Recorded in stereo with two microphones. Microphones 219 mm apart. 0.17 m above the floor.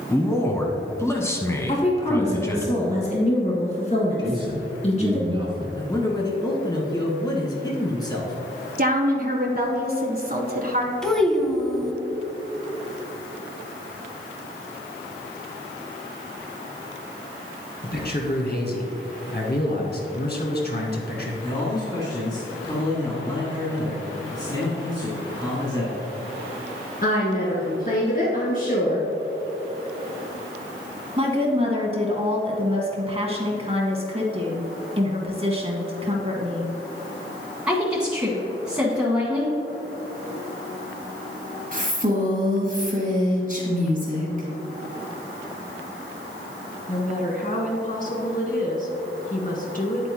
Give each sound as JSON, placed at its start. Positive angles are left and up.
{"t": 0.1, "sound": "a man speaking", "side_deg": 10, "distance_m": 1.0}
{"t": 1.7, "sound": "a woman speaking", "side_deg": 30, "distance_m": 1.6}
{"t": 4.2, "sound": "a man speaking", "side_deg": -25, "distance_m": 1.6}
{"t": 5.8, "sound": "a man speaking", "side_deg": 20, "distance_m": 1.6}
{"t": 8.8, "sound": "a woman speaking", "side_deg": -45, "distance_m": 1.4}
{"t": 11.0, "sound": "a child speaking", "side_deg": 5, "distance_m": 1.2}
{"t": 17.8, "sound": "a man speaking", "side_deg": 45, "distance_m": 1.6}
{"t": 21.4, "sound": "a man speaking", "side_deg": 20, "distance_m": 2.0}
{"t": 27.0, "sound": "a woman speaking", "side_deg": 40, "distance_m": 1.9}
{"t": 31.2, "sound": "a woman speaking", "side_deg": -25, "distance_m": 1.4}
{"t": 37.7, "sound": "a woman speaking", "side_deg": -5, "distance_m": 1.3}
{"t": 41.7, "sound": "a woman speaking", "side_deg": -35, "distance_m": 1.8}
{"t": 46.9, "sound": "a woman speaking", "side_deg": 40, "distance_m": 1.5}